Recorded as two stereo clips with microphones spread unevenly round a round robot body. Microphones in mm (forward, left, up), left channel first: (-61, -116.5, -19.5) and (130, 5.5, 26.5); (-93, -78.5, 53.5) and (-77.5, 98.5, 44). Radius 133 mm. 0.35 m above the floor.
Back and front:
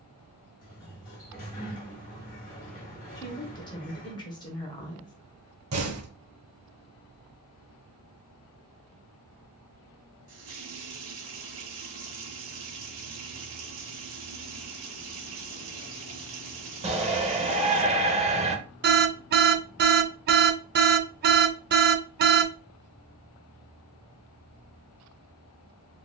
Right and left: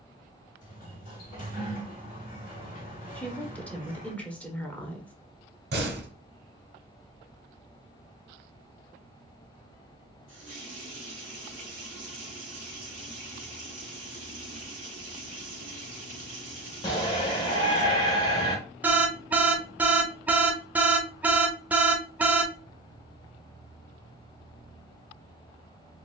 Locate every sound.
0.6 s a sliding door: 125° right, 2 m
3.1 s a woman speaking: 175° right, 1.3 m
5.7 s a door slam: 65° left, 1.4 m
10.3 s a running tap: 5° left, 2 m
16.8 s a shout: 35° right, 1.1 m
18.8 s an alarm: 20° left, 0.5 m